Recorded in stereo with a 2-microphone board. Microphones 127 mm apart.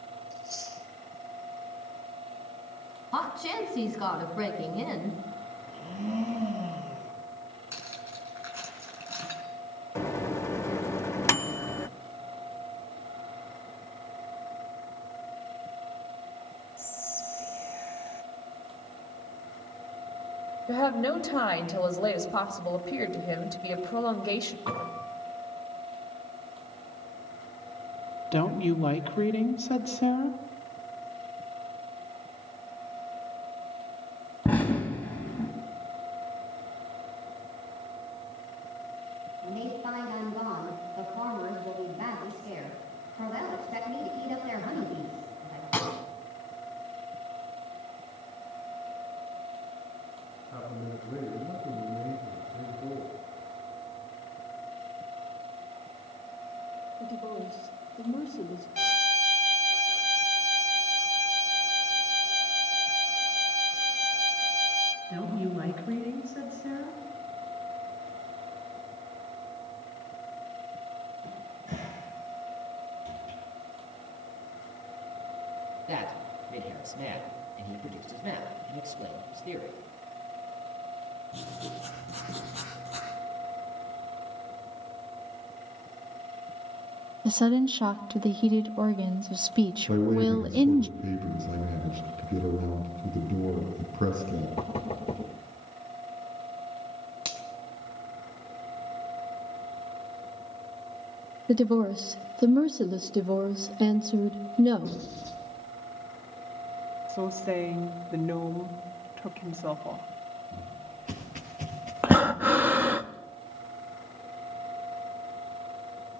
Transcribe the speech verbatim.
Hot chance he's got of breaking in. To have no tie until as late as possible appeared to him to be a prolongation. Don't you like reading? Said Sarah. When they find I'm gone, the farmers will be badly scared, for they'll expect me to eat up their honeybees. Half a minute later, nothing remained but a big bowl. Pretty boys, the mercies. Don't you like reading? Said Sarah. That made Harris mad, and he produced his map and explained his theory. The sudden shock to the heated organs of speech By will in papers I managed to get around to the door of the press gap. The divorce, the merciless divorce, answered no. So saying, the gnome took himself off.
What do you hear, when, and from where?
0.3 s chewing: 25° right (ahead or behind), 7.5 m
3.1 s a woman speaking: centre (ahead or behind), 5 m
5.7 s a blender: 65° right (ahead or behind), 5 m
7.7 s cutlery clinking: 20° right (ahead or behind), 5 m
9.9 s a microwave: 20° left (ahead or behind), 0.7 m
16.8 s whispering: 15° left (ahead or behind), 0.6 m
20.7 s a woman speaking: 30° left (ahead or behind), 2.5 m
24.7 s a piano: 35° right (ahead or behind), 6 m
28.3 s a woman speaking: 55° left (ahead or behind), 1.4 m
34.5 s an explosion: 15° left (ahead or behind), 3.5 m
39.4 s a woman speaking: 80° right, 6 m
45.7 s a snare drum: 10° left (ahead or behind), 6 m
50.5 s a man speaking: 25° right (ahead or behind), 7 m
57.0 s a woman speaking: 50° left (ahead or behind), 2 m
58.8 s a violin: 70° right (ahead or behind), 3 m
65.1 s a woman speaking: 15° right (ahead or behind), 8.5 m
71.2 s a cupboard door: 80° right, 6 m
75.9 s a man speaking: 85° right, 4.5 m
81.3 s writing: 55° right (ahead or behind), 7 m
87.2 s a woman speaking: 35° right (ahead or behind), 0.6 m
89.9 s a man speaking: 85° right, 6.5 m
94.6 s knocking: 50° left (ahead or behind), 2.5 m
97.2 s a finger snap: 40° right (ahead or behind), 3 m
101.5 s a woman speaking: 35° right (ahead or behind), 0.8 m
104.8 s writing: 20° right (ahead or behind), 9 m
107.1 s a woman speaking: 15° right (ahead or behind), 1.3 m
110.5 s footsteps: 85° right, 4.5 m; by 111.9 s 80° right, 5.5 m
112.0 s breathing: 15° right (ahead or behind), 0.8 m